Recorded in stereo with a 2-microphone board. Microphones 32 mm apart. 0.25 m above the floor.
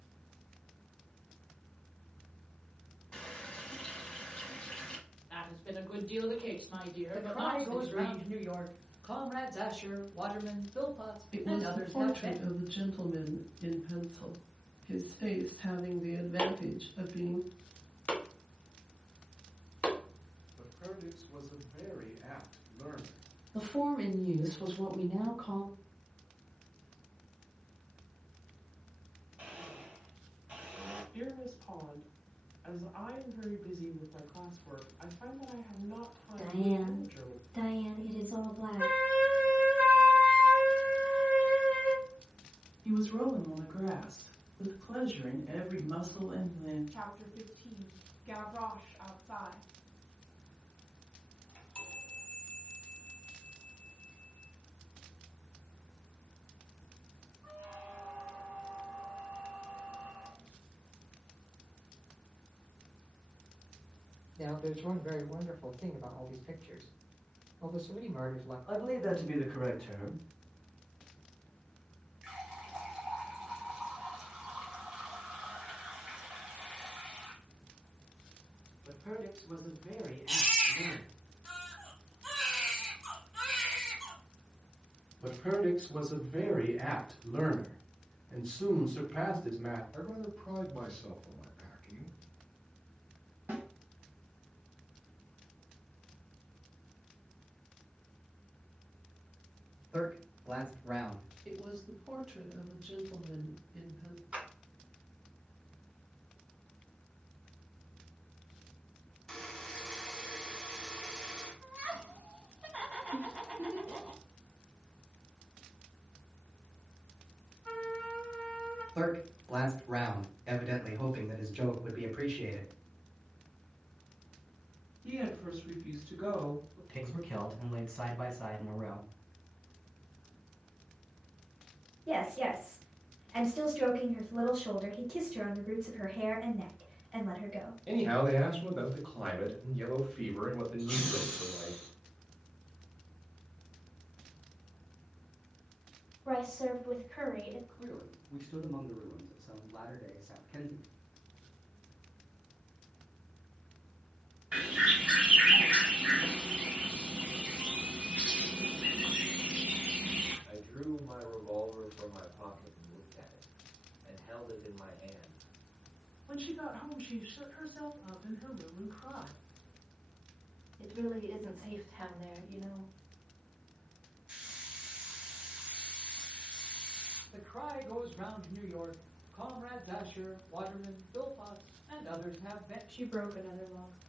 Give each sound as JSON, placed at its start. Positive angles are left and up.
{"t": 3.1, "sound": "a running tap", "side_deg": 30, "distance_m": 1.1}
{"t": 5.3, "sound": "a woman speaking", "side_deg": 30, "distance_m": 1.1}
{"t": 7.1, "sound": "a man speaking", "side_deg": -5, "distance_m": 1.0}
{"t": 11.3, "sound": "a woman speaking", "side_deg": 30, "distance_m": 1.2}
{"t": 16.4, "sound": "chopping", "side_deg": 45, "distance_m": 0.9}
{"t": 20.6, "sound": "a man speaking", "side_deg": 10, "distance_m": 1.3}
{"t": 23.5, "sound": "a woman speaking", "side_deg": -10, "distance_m": 1.0}
{"t": 29.4, "sound": "a blender", "side_deg": -45, "distance_m": 1.8}
{"t": 31.1, "sound": "a woman speaking", "side_deg": 25, "distance_m": 1.2}
{"t": 36.4, "sound": "a woman speaking", "side_deg": -25, "distance_m": 1.6}
{"t": 38.8, "sound": "a flute", "side_deg": -40, "distance_m": 1.0}
{"t": 42.8, "sound": "a woman speaking", "side_deg": 0, "distance_m": 1.5}
{"t": 46.9, "sound": "a woman speaking", "side_deg": 30, "distance_m": 1.5}
{"t": 51.5, "sound": "a chime", "side_deg": 25, "distance_m": 0.9}
{"t": 57.4, "sound": "a squeak", "side_deg": -80, "distance_m": 1.7}
{"t": 64.4, "sound": "a man speaking", "side_deg": -25, "distance_m": 1.7}
{"t": 68.7, "sound": "a man speaking", "side_deg": 15, "distance_m": 1.6}
{"t": 72.2, "sound": "a running tap", "side_deg": -25, "distance_m": 1.2}
{"t": 78.8, "sound": "a man speaking", "side_deg": -25, "distance_m": 1.9}
{"t": 80.3, "sound": "a baby crying", "side_deg": -15, "distance_m": 1.2}
{"t": 85.2, "sound": "a man speaking", "side_deg": 15, "distance_m": 1.5}
{"t": 89.9, "sound": "a man speaking", "side_deg": 20, "distance_m": 1.4}
{"t": 93.5, "sound": "a snare drum", "side_deg": -65, "distance_m": 1.8}
{"t": 99.9, "sound": "a man speaking", "side_deg": -40, "distance_m": 1.8}
{"t": 101.5, "sound": "a woman speaking", "side_deg": -10, "distance_m": 1.0}
{"t": 104.3, "sound": "a clap", "side_deg": -30, "distance_m": 1.8}
{"t": 109.3, "sound": "a buzzer", "side_deg": 15, "distance_m": 0.9}
{"t": 111.6, "sound": "laughter", "side_deg": -35, "distance_m": 1.7}
{"t": 113.1, "sound": "a giggle", "side_deg": -55, "distance_m": 1.0}
{"t": 117.7, "sound": "a flute", "side_deg": 35, "distance_m": 0.7}
{"t": 119.0, "sound": "a man speaking", "side_deg": -15, "distance_m": 1.2}
{"t": 125.0, "sound": "a woman speaking", "side_deg": -50, "distance_m": 1.5}
{"t": 126.9, "sound": "a man speaking", "side_deg": 15, "distance_m": 1.6}
{"t": 132.1, "sound": "a woman speaking", "side_deg": -15, "distance_m": 1.3}
{"t": 137.9, "sound": "a man speaking", "side_deg": -5, "distance_m": 0.9}
{"t": 140.8, "sound": "laughter", "side_deg": 25, "distance_m": 1.4}
{"t": 146.2, "sound": "a woman speaking", "side_deg": 15, "distance_m": 1.4}
{"t": 147.7, "sound": "a man speaking", "side_deg": 5, "distance_m": 1.3}
{"t": 154.5, "sound": "a bird", "side_deg": -40, "distance_m": 1.1}
{"t": 160.4, "sound": "a man speaking", "side_deg": -55, "distance_m": 1.7}
{"t": 166.3, "sound": "a woman speaking", "side_deg": 40, "distance_m": 1.2}
{"t": 170.8, "sound": "a woman speaking", "side_deg": -50, "distance_m": 1.6}
{"t": 174.3, "sound": "a hiss", "side_deg": -30, "distance_m": 0.8}
{"t": 177.3, "sound": "a man speaking", "side_deg": -35, "distance_m": 1.4}
{"t": 182.9, "sound": "a woman speaking", "side_deg": 20, "distance_m": 1.2}